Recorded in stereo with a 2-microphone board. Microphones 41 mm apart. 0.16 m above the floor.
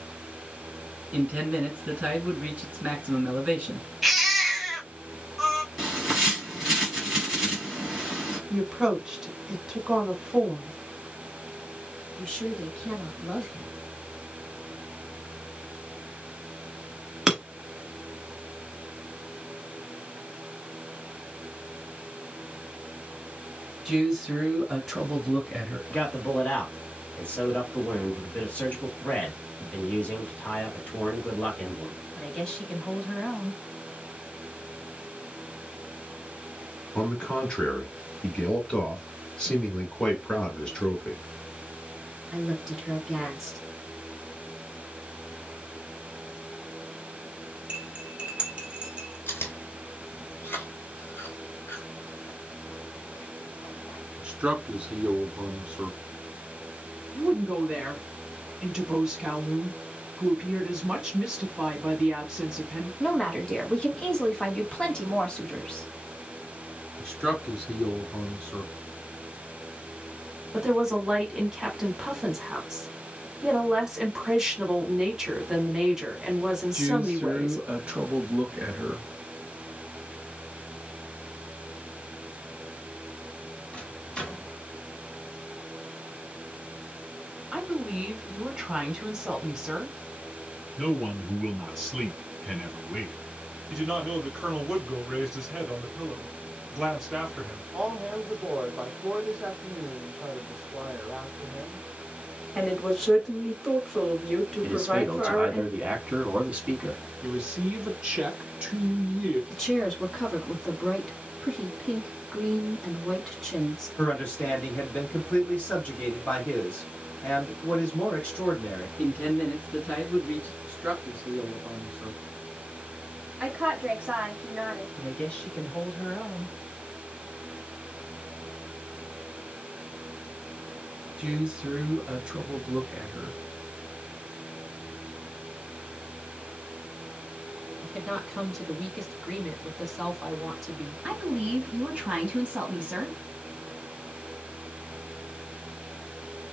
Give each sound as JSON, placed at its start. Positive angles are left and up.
{"t": 1.1, "sound": "a man speaking", "side_deg": -35, "distance_m": 2.0}
{"t": 4.0, "sound": "a baby crying", "side_deg": 0, "distance_m": 1.3}
{"t": 5.8, "sound": "a bird", "side_deg": -10, "distance_m": 2.0}
{"t": 8.5, "sound": "a woman speaking", "side_deg": -10, "distance_m": 1.0}
{"t": 12.2, "sound": "a woman speaking", "side_deg": 20, "distance_m": 1.2}
{"t": 17.3, "sound": "breaking glass", "side_deg": -10, "distance_m": 1.2}
{"t": 23.9, "sound": "a man speaking", "side_deg": 5, "distance_m": 1.5}
{"t": 25.9, "sound": "a man speaking", "side_deg": 35, "distance_m": 1.3}
{"t": 32.1, "sound": "a woman speaking", "side_deg": 25, "distance_m": 1.2}
{"t": 37.0, "sound": "a man speaking", "side_deg": 20, "distance_m": 1.1}
{"t": 42.3, "sound": "a woman speaking", "side_deg": -5, "distance_m": 1.8}
{"t": 47.7, "sound": "cutlery clinking", "side_deg": -25, "distance_m": 1.5}
{"t": 49.3, "sound": "chewing", "side_deg": 70, "distance_m": 1.2}
{"t": 54.2, "sound": "a man speaking", "side_deg": -20, "distance_m": 1.3}
{"t": 57.1, "sound": "a woman speaking", "side_deg": -15, "distance_m": 1.6}
{"t": 63.0, "sound": "a woman speaking", "side_deg": 25, "distance_m": 1.2}
{"t": 67.0, "sound": "a man speaking", "side_deg": 20, "distance_m": 1.6}
{"t": 70.5, "sound": "a woman speaking", "side_deg": -10, "distance_m": 1.1}
{"t": 76.7, "sound": "a man speaking", "side_deg": -30, "distance_m": 1.5}
{"t": 83.7, "sound": "a microwave", "side_deg": 30, "distance_m": 1.2}
{"t": 87.5, "sound": "a woman speaking", "side_deg": -10, "distance_m": 1.2}
{"t": 90.8, "sound": "a man speaking", "side_deg": 10, "distance_m": 1.7}
{"t": 93.7, "sound": "a man speaking", "side_deg": 0, "distance_m": 1.6}
{"t": 97.7, "sound": "a man speaking", "side_deg": -15, "distance_m": 1.1}
{"t": 102.5, "sound": "a woman speaking", "side_deg": 10, "distance_m": 1.3}
{"t": 104.6, "sound": "a man speaking", "side_deg": -30, "distance_m": 1.2}
{"t": 107.2, "sound": "a man speaking", "side_deg": -25, "distance_m": 1.4}
{"t": 109.5, "sound": "a woman speaking", "side_deg": 10, "distance_m": 1.3}
{"t": 114.0, "sound": "a man speaking", "side_deg": 30, "distance_m": 1.6}
{"t": 119.0, "sound": "a man speaking", "side_deg": 40, "distance_m": 1.7}
{"t": 120.6, "sound": "a man speaking", "side_deg": -30, "distance_m": 1.9}
{"t": 123.4, "sound": "a woman speaking", "side_deg": -25, "distance_m": 1.2}
{"t": 125.0, "sound": "a woman speaking", "side_deg": 25, "distance_m": 1.6}
{"t": 131.2, "sound": "a man speaking", "side_deg": -20, "distance_m": 1.2}
{"t": 137.8, "sound": "a woman speaking", "side_deg": 5, "distance_m": 1.1}
{"t": 141.0, "sound": "a woman speaking", "side_deg": -30, "distance_m": 1.7}